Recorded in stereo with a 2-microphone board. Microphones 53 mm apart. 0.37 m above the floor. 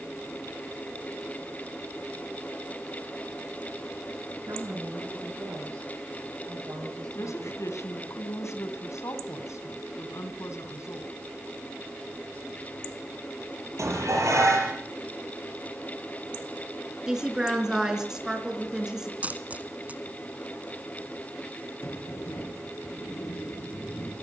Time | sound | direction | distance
4.5 | a woman speaking | 70° right (ahead or behind) | 5 m
7.2 | a woman speaking | 70° left (ahead or behind) | 3 m
13.8 | dishes clattering | 70° right (ahead or behind) | 6.5 m
17.1 | a woman speaking | 10° right (ahead or behind) | 4 m
19.2 | a dropped coin | 30° right (ahead or behind) | 1.1 m
21.8 | a sliding door | 75° left (ahead or behind) | 6 m